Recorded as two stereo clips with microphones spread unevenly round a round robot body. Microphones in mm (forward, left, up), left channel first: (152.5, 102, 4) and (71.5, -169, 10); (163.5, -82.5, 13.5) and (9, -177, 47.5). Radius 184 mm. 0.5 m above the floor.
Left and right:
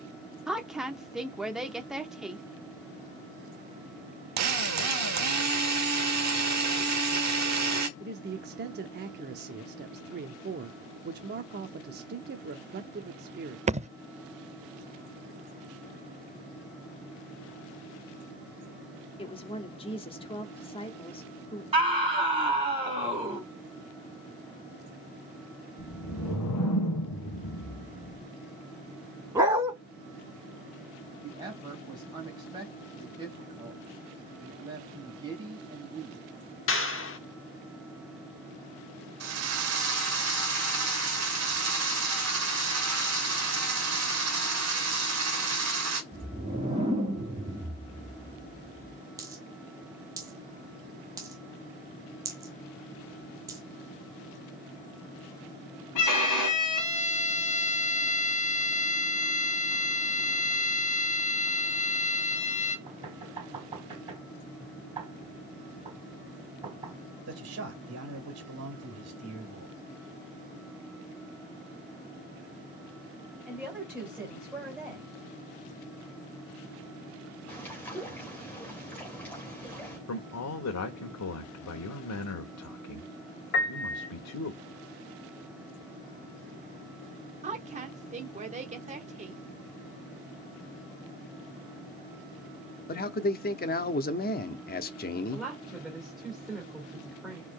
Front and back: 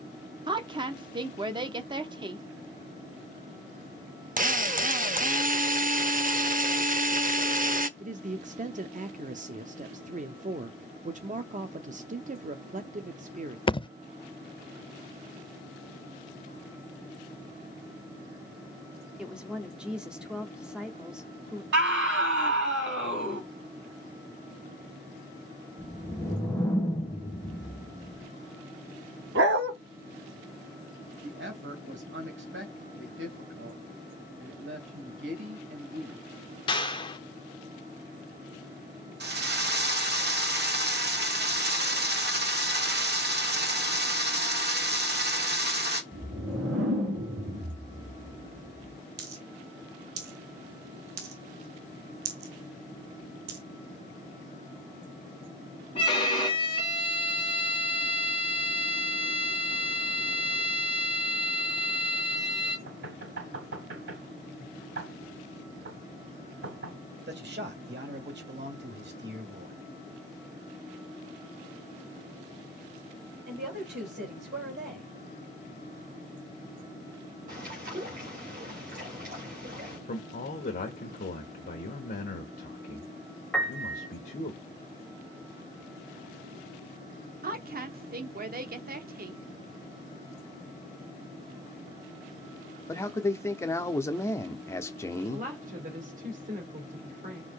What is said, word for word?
I can't think where they get their teeth. It is the extent and accuracy of steps three and four which mark off a distinctive reflective experience. It was one of Jesus' twelve disciples who... Ow! The effort was unexpectedly difficult, and it left him giddy and weak. Such a shot, the honor of which belonged to his dear Lord. And the other two cities, where are they? From all that I can collect by your manner of talking, you must be two of them. I can't think where they get their teeth. But how could they think an owl was a man? Asked Janie. Laughter that is too cynical to be frank.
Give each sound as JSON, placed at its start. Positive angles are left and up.
{"t": 0.5, "sound": "a woman speaking", "azimuth_deg": 165, "distance_m": 0.7}
{"t": 4.4, "sound": "a drill", "azimuth_deg": -105, "distance_m": 1.2}
{"t": 8.0, "sound": "a man speaking", "azimuth_deg": -125, "distance_m": 0.7}
{"t": 13.7, "sound": "a thud", "azimuth_deg": -35, "distance_m": 0.5}
{"t": 19.2, "sound": "a woman speaking", "azimuth_deg": 110, "distance_m": 0.9}
{"t": 21.7, "sound": "a scream", "azimuth_deg": 180, "distance_m": 3.5}
{"t": 25.8, "sound": "a whoosh", "azimuth_deg": 115, "distance_m": 1.9}
{"t": 29.4, "sound": "a dog barking", "azimuth_deg": 175, "distance_m": 0.8}
{"t": 31.2, "sound": "a woman speaking", "azimuth_deg": 175, "distance_m": 2.5}
{"t": 36.7, "sound": "a clap", "azimuth_deg": 70, "distance_m": 1.0}
{"t": 39.2, "sound": "a drill", "azimuth_deg": -135, "distance_m": 2.5}
{"t": 46.1, "sound": "a whoosh", "azimuth_deg": 175, "distance_m": 3.0}
{"t": 49.2, "sound": "a dropped coin", "azimuth_deg": 175, "distance_m": 1.1}
{"t": 56.0, "sound": "a violin", "azimuth_deg": 100, "distance_m": 1.8}
{"t": 62.9, "sound": "knocking", "azimuth_deg": 180, "distance_m": 3.5}
{"t": 67.3, "sound": "a man speaking", "azimuth_deg": -140, "distance_m": 2.5}
{"t": 73.5, "sound": "a woman speaking", "azimuth_deg": 170, "distance_m": 3.0}
{"t": 77.5, "sound": "a bird", "azimuth_deg": 155, "distance_m": 2.5}
{"t": 80.1, "sound": "a man speaking", "azimuth_deg": 70, "distance_m": 1.3}
{"t": 83.5, "sound": "a piano", "azimuth_deg": 105, "distance_m": 1.4}
{"t": 87.4, "sound": "a woman speaking", "azimuth_deg": -165, "distance_m": 1.1}
{"t": 92.9, "sound": "a man speaking", "azimuth_deg": 75, "distance_m": 0.8}
{"t": 95.3, "sound": "a woman speaking", "azimuth_deg": 165, "distance_m": 1.9}